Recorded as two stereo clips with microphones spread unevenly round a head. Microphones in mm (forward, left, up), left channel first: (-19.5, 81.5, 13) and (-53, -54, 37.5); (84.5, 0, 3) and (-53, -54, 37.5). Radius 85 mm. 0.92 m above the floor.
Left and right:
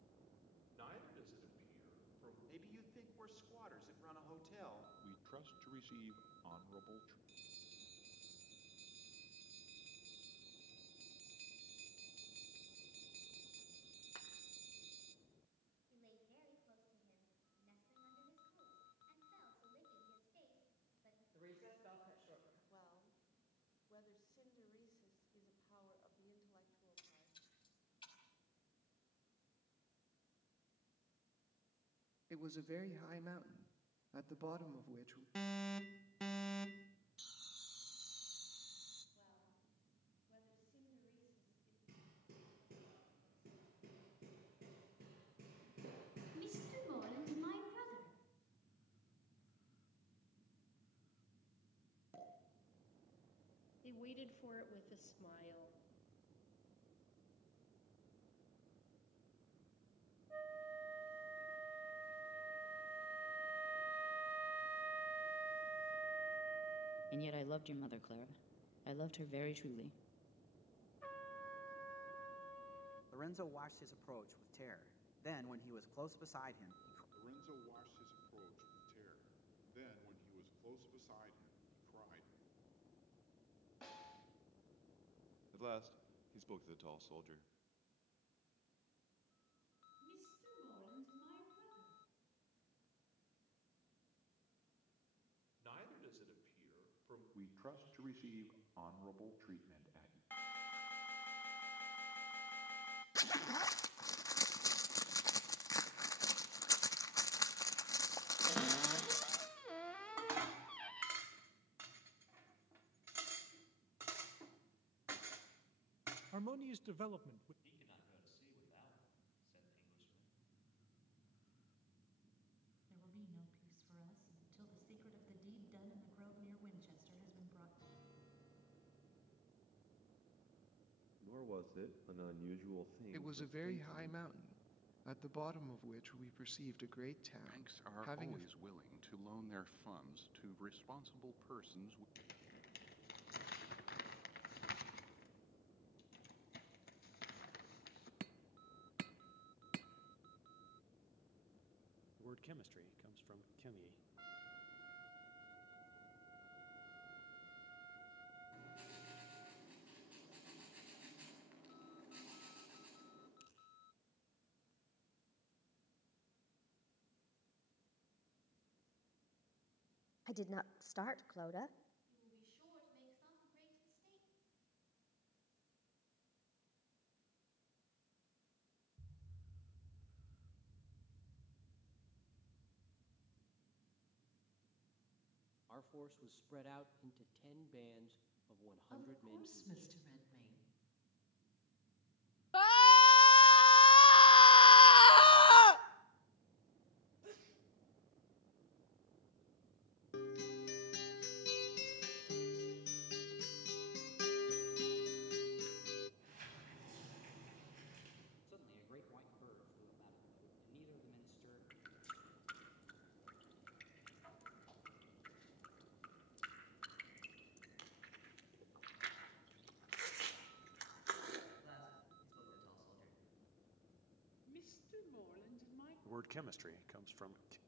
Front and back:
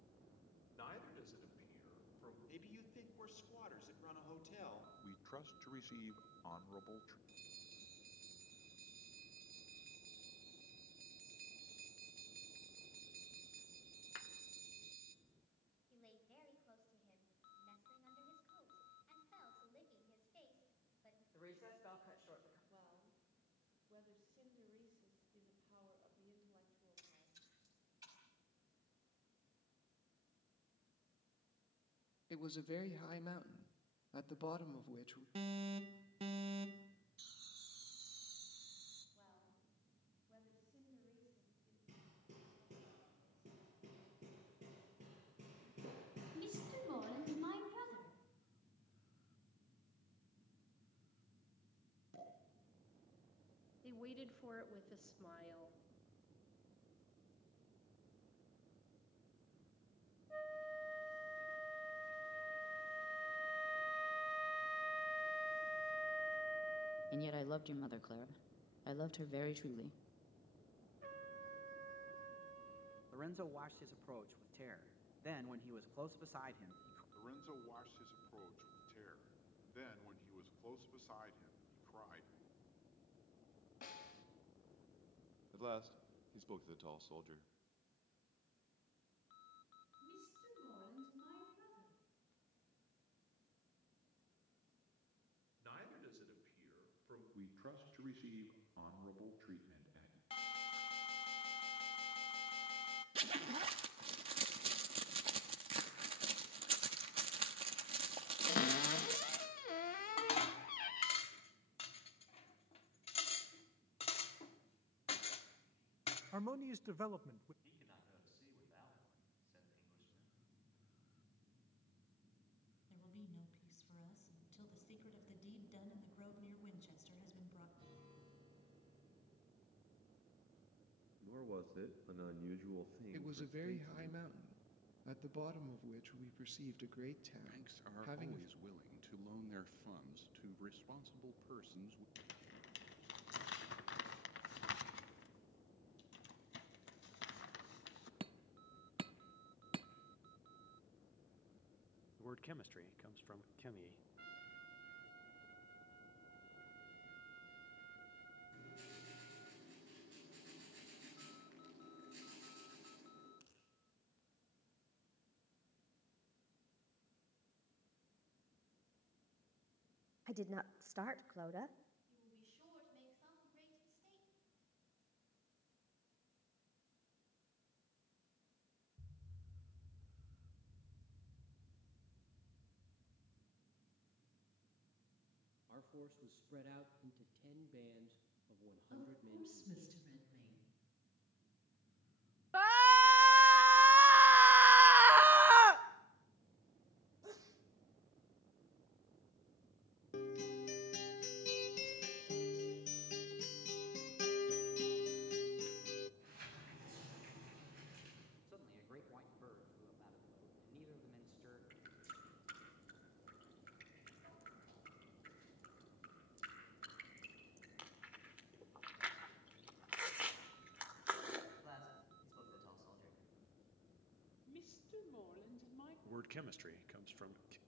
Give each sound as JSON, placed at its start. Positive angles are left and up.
{"t": 0.7, "sound": "a man speaking", "azimuth_deg": -40, "distance_m": 5.0}
{"t": 2.5, "sound": "a man speaking", "azimuth_deg": -15, "distance_m": 3.0}
{"t": 5.0, "sound": "a man speaking", "azimuth_deg": -40, "distance_m": 0.9}
{"t": 7.3, "sound": "a bell", "azimuth_deg": -140, "distance_m": 1.2}
{"t": 14.2, "sound": "a clap", "azimuth_deg": 10, "distance_m": 1.6}
{"t": 15.9, "sound": "a woman speaking", "azimuth_deg": -65, "distance_m": 4.5}
{"t": 21.3, "sound": "a woman speaking", "azimuth_deg": -50, "distance_m": 4.5}
{"t": 22.7, "sound": "a woman speaking", "azimuth_deg": 135, "distance_m": 4.0}
{"t": 26.7, "sound": "a splash", "azimuth_deg": 130, "distance_m": 4.5}
{"t": 32.3, "sound": "a man speaking", "azimuth_deg": -30, "distance_m": 1.4}
{"t": 35.4, "sound": "an alarm", "azimuth_deg": 150, "distance_m": 1.1}
{"t": 37.2, "sound": "laughter", "azimuth_deg": 165, "distance_m": 3.0}
{"t": 39.1, "sound": "a woman speaking", "azimuth_deg": 115, "distance_m": 7.0}
{"t": 41.9, "sound": "hammering", "azimuth_deg": -120, "distance_m": 7.0}
{"t": 46.3, "sound": "a woman speaking", "azimuth_deg": -100, "distance_m": 7.0}
{"t": 52.1, "sound": "a pop", "azimuth_deg": 180, "distance_m": 7.0}
{"t": 53.8, "sound": "a woman speaking", "azimuth_deg": 105, "distance_m": 1.8}
{"t": 60.3, "sound": "a flute", "azimuth_deg": -115, "distance_m": 0.7}
{"t": 67.1, "sound": "a woman speaking", "azimuth_deg": 65, "distance_m": 0.9}
{"t": 71.0, "sound": "a trumpet", "azimuth_deg": 155, "distance_m": 1.8}
{"t": 73.1, "sound": "a man speaking", "azimuth_deg": 115, "distance_m": 0.9}
{"t": 77.2, "sound": "a man speaking", "azimuth_deg": -60, "distance_m": 2.0}
{"t": 83.8, "sound": "a snare drum", "azimuth_deg": -10, "distance_m": 3.0}
{"t": 85.5, "sound": "a man speaking", "azimuth_deg": -110, "distance_m": 0.9}
{"t": 90.0, "sound": "a woman speaking", "azimuth_deg": -140, "distance_m": 10.0}
{"t": 95.6, "sound": "a man speaking", "azimuth_deg": -150, "distance_m": 3.5}
{"t": 97.3, "sound": "a man speaking", "azimuth_deg": -175, "distance_m": 2.0}
{"t": 100.3, "sound": "an alarm", "azimuth_deg": 15, "distance_m": 1.2}
{"t": 103.2, "sound": "a zipper", "azimuth_deg": 140, "distance_m": 1.2}
{"t": 108.5, "sound": "a cupboard door", "azimuth_deg": -5, "distance_m": 0.5}
{"t": 110.2, "sound": "dishes clattering", "azimuth_deg": -25, "distance_m": 1.6}
{"t": 116.3, "sound": "a man speaking", "azimuth_deg": -80, "distance_m": 0.7}
{"t": 117.6, "sound": "a man speaking", "azimuth_deg": 120, "distance_m": 7.0}
{"t": 122.9, "sound": "a woman speaking", "azimuth_deg": -25, "distance_m": 5.0}
{"t": 127.8, "sound": "a guitar", "azimuth_deg": 135, "distance_m": 5.0}
{"t": 131.2, "sound": "a man speaking", "azimuth_deg": -140, "distance_m": 1.1}
{"t": 133.1, "sound": "a man speaking", "azimuth_deg": 155, "distance_m": 0.9}
{"t": 137.5, "sound": "a man speaking", "azimuth_deg": 170, "distance_m": 0.6}
{"t": 142.2, "sound": "crumpling", "azimuth_deg": 40, "distance_m": 1.2}
{"t": 148.2, "sound": "hammering", "azimuth_deg": -100, "distance_m": 0.6}
{"t": 152.2, "sound": "a man speaking", "azimuth_deg": -50, "distance_m": 0.5}
{"t": 154.2, "sound": "a trumpet", "azimuth_deg": -160, "distance_m": 1.9}
{"t": 158.5, "sound": "writing", "azimuth_deg": 175, "distance_m": 9.0}
{"t": 163.4, "sound": "a finger snap", "azimuth_deg": 125, "distance_m": 6.5}
{"t": 170.3, "sound": "a woman speaking", "azimuth_deg": 120, "distance_m": 0.8}
{"t": 172.1, "sound": "a woman speaking", "azimuth_deg": -115, "distance_m": 8.5}
{"t": 179.0, "sound": "an explosion", "azimuth_deg": -145, "distance_m": 0.7}
{"t": 185.7, "sound": "a man speaking", "azimuth_deg": 165, "distance_m": 1.2}
{"t": 188.9, "sound": "a woman speaking", "azimuth_deg": 160, "distance_m": 5.5}
{"t": 192.5, "sound": "a shout", "azimuth_deg": 115, "distance_m": 0.6}
{"t": 197.2, "sound": "a sneeze", "azimuth_deg": -85, "distance_m": 1.4}
{"t": 200.1, "sound": "a guitar", "azimuth_deg": 75, "distance_m": 0.5}
{"t": 206.2, "sound": "a sliding door", "azimuth_deg": -130, "distance_m": 8.5}
{"t": 208.5, "sound": "a man speaking", "azimuth_deg": 115, "distance_m": 3.0}
{"t": 211.7, "sound": "a running tap", "azimuth_deg": 160, "distance_m": 4.0}
{"t": 217.8, "sound": "chewing", "azimuth_deg": -75, "distance_m": 2.5}
{"t": 221.6, "sound": "a man speaking", "azimuth_deg": -90, "distance_m": 9.0}
{"t": 224.5, "sound": "a woman speaking", "azimuth_deg": 75, "distance_m": 2.5}
{"t": 226.1, "sound": "a man speaking", "azimuth_deg": -175, "distance_m": 1.1}